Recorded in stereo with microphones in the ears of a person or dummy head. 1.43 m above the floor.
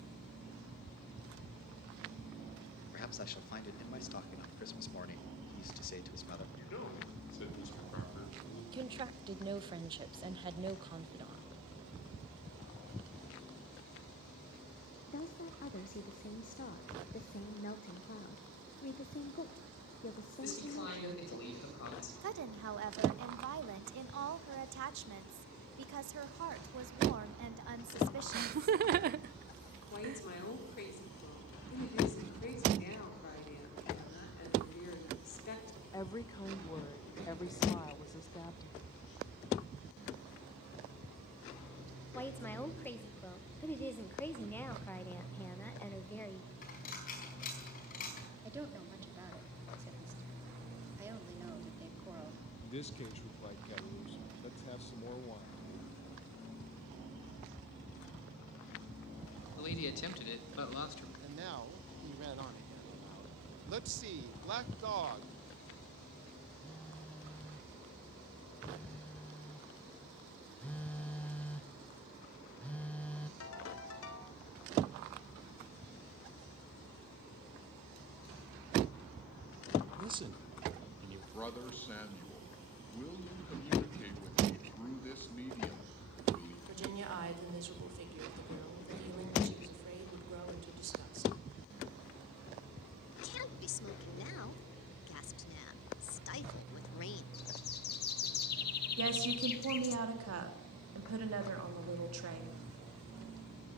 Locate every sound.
2.9 s a man speaking: 50° left (ahead or behind), 2.0 m
6.6 s a man speaking: 70° left (ahead or behind), 6 m
8.7 s a woman speaking: 25° right (ahead or behind), 1.0 m
15.1 s a woman speaking: 45° left (ahead or behind), 1.4 m
20.4 s a man speaking: 60° left (ahead or behind), 9 m
22.2 s a woman speaking: 70° right (ahead or behind), 1.5 m
28.3 s laughter: 50° right (ahead or behind), 0.6 m
29.9 s a woman speaking: 50° left (ahead or behind), 5 m
35.9 s a woman speaking: 20° left (ahead or behind), 0.9 m
42.1 s a woman speaking: 10° left (ahead or behind), 1.7 m
46.6 s a dropped coin: 50° left (ahead or behind), 5 m
48.4 s a woman speaking: 10° right (ahead or behind), 3.5 m
52.6 s a man speaking: 30° left (ahead or behind), 0.8 m
59.6 s a man speaking: 75° left (ahead or behind), 2.5 m
61.2 s a man speaking: 65° right (ahead or behind), 0.7 m
66.6 s a phone buzzing: 5° left (ahead or behind), 0.7 m
73.4 s a ringtone: 80° left, 4 m
79.9 s a man speaking: 30° right (ahead or behind), 0.8 m
81.3 s a man speaking: 10° left (ahead or behind), 3 m
86.7 s a woman speaking: 75° right (ahead or behind), 4 m
93.1 s a woman speaking: 65° left (ahead or behind), 0.6 m
97.3 s a bird: 45° left (ahead or behind), 1.0 m
99.0 s a woman speaking: 85° right, 3 m